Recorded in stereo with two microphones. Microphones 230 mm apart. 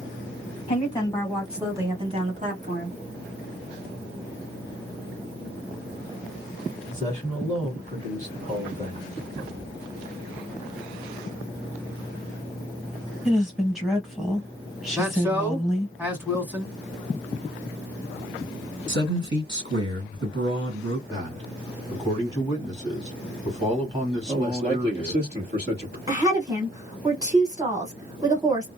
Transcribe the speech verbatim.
Henry Dunbar walked slowly up and down the platform. Possession alone produced the whole thing. It has been dreadful. That so? Lonely. Asked Wilson. Seven feet square, the broad rope that, according to witnesses, will fall upon this small oh, less likely area. Assistant for such a... Ahead of him were two stalls with a horse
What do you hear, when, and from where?
0.7 s a woman speaking: 25° left (ahead or behind), 1.4 m; by 3.0 s 45° right (ahead or behind), 1.8 m
6.9 s a man speaking: 30° right (ahead or behind), 2.0 m
13.2 s a woman speaking: centre (ahead or behind), 1.0 m
15.0 s a man speaking: 10° right (ahead or behind), 1.7 m
18.9 s a man speaking: 50° right (ahead or behind), 2 m
21.1 s a man speaking: 20° right (ahead or behind), 1.7 m
24.3 s a man speaking: 45° right (ahead or behind), 1.4 m
26.1 s a woman speaking: 15° right (ahead or behind), 1.1 m